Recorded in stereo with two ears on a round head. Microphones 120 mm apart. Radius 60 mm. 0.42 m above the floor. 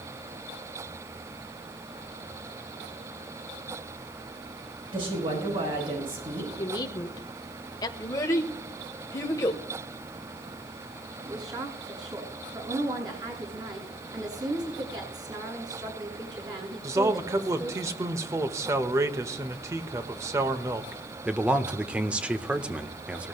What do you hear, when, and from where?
4.9 s a woman speaking: 40° right (ahead or behind), 9 m
6.6 s a woman speaking: 30° left (ahead or behind), 1.2 m
8.0 s a child speaking: 25° left (ahead or behind), 1.1 m
11.2 s a woman speaking: 30° right (ahead or behind), 7 m
16.8 s a man speaking: 20° right (ahead or behind), 1.2 m
21.2 s a man speaking: 10° right (ahead or behind), 0.9 m